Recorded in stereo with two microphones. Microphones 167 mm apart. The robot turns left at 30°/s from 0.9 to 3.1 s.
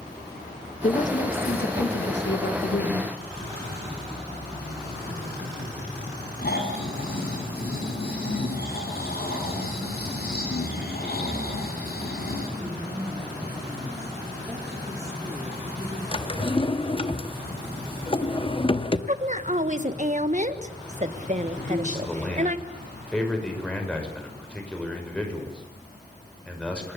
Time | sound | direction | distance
0.8 | a woman speaking | 140° left | 2 m
6.4 | snoring | 60° left (ahead or behind) | 8 m
12.6 | a woman speaking | 20° right (ahead or behind) | 3.5 m
16.1 | a drawer | 30° left (ahead or behind) | 1.0 m
19.1 | a woman speaking | 45° right (ahead or behind) | 1.4 m
21.6 | a man speaking | 5° left (ahead or behind) | 5.5 m